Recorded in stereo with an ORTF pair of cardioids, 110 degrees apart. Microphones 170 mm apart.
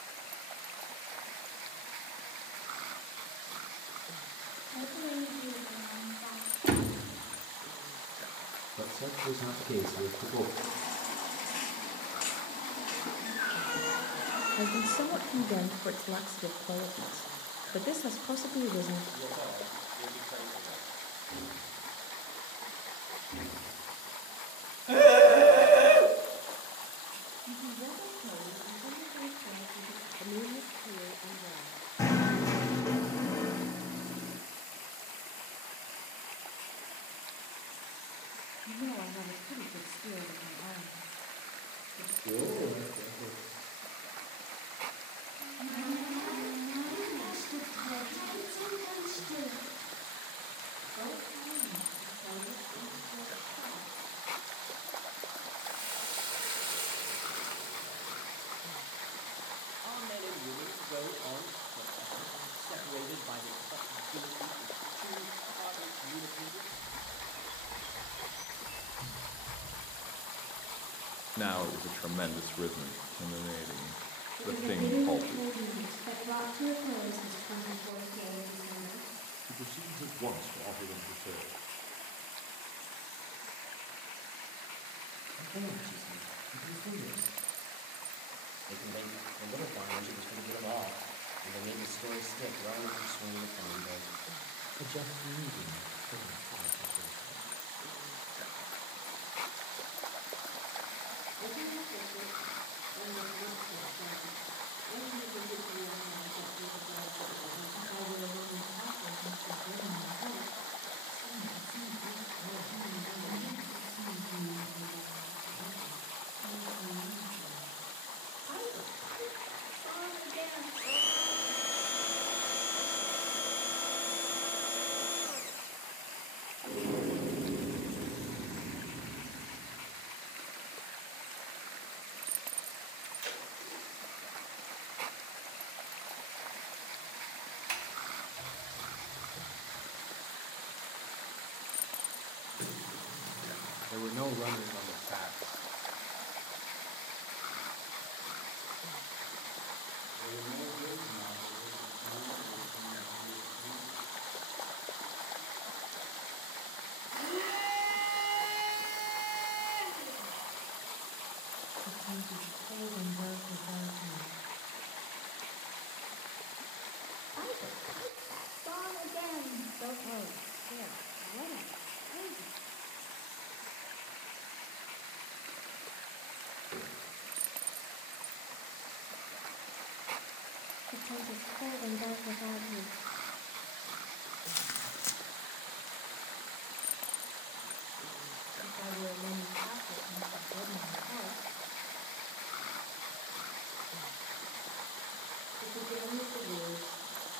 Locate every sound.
4.7 s a woman speaking: 70° left, 1.3 m
6.6 s a door slam: 60° right, 1.2 m
8.8 s a man speaking: 40° right, 1.3 m
10.6 s a baby crying: 55° left, 1.5 m
14.6 s a woman speaking: 55° left, 0.6 m
19.1 s a man speaking: 35° right, 1.2 m
21.3 s knocking: 65° right, 2 m
24.9 s a scream: 65° right, 2 m
27.5 s a woman speaking: 65° right, 0.9 m
30.2 s a woman speaking: 30° left, 0.5 m
32.0 s knocking: 20° left, 0.5 m
38.7 s a woman speaking: 35° left, 0.7 m
42.0 s a man speaking: 65° right, 2.5 m
45.4 s a cupboard door: 70° right, 2.5 m
51.0 s a woman speaking: 70° right, 1.3 m
55.6 s frying: 25° right, 0.9 m
59.8 s a man speaking: 45° right, 0.8 m
66.7 s a bird: 60° right, 2 m
71.4 s a man speaking: 10° left, 0.5 m
74.4 s a woman speaking: 70° right, 2.5 m
79.5 s a man speaking: 30° right, 0.8 m
85.4 s a man speaking: 60° right, 1.8 m
88.7 s a man speaking: 35° right, 1.2 m
94.8 s a man speaking: 30° right, 0.9 m
101.4 s a woman speaking: 65° right, 2.5 m
107.7 s a woman speaking: 70° right, 1.7 m
112.7 s a woman speaking: 70° right, 2.5 m
118.5 s a woman speaking: 60° right, 1.7 m
120.7 s a blender: 15° left, 0.5 m
126.6 s an explosion: 65° right, 2 m
133.0 s tape being pulled: 70° right, 1.9 m
137.7 s a sliding door: 50° right, 1.0 m
142.6 s a running tap: 70° right, 1.9 m
143.9 s a man speaking: 20° right, 0.6 m
150.2 s a man speaking: 65° right, 2.5 m
157.1 s a blender: 65° right, 2 m
161.8 s a woman speaking: 50° left, 1.3 m
167.3 s a woman speaking: 15° right, 0.9 m
170.0 s a woman speaking: 45° left, 0.7 m
176.7 s a cupboard door: 55° right, 1.3 m
180.9 s a woman speaking: 30° left, 0.8 m
184.4 s tearing paper: 15° left, 0.5 m
188.6 s a woman speaking: 5° right, 0.9 m
195.6 s a woman speaking: 60° right, 1.6 m